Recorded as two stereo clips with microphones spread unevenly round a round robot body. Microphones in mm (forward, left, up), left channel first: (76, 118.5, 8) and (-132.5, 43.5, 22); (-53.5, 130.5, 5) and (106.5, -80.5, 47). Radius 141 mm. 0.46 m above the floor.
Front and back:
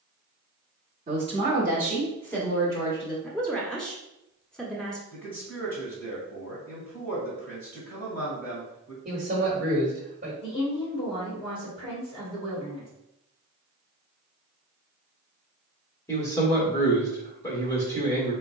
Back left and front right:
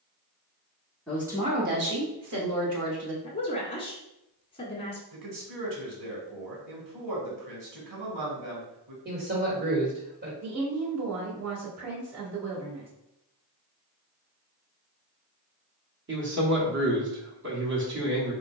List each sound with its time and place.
1.1 s a woman speaking: 165° right, 1.1 m; by 3.1 s 50° right, 2 m
3.2 s a woman speaking: 100° left, 1.3 m
5.1 s a man speaking: 65° right, 1.9 m
9.1 s a man speaking: 105° right, 1.2 m
10.4 s a woman speaking: 40° right, 1.9 m
16.1 s a man speaking: 45° right, 1.5 m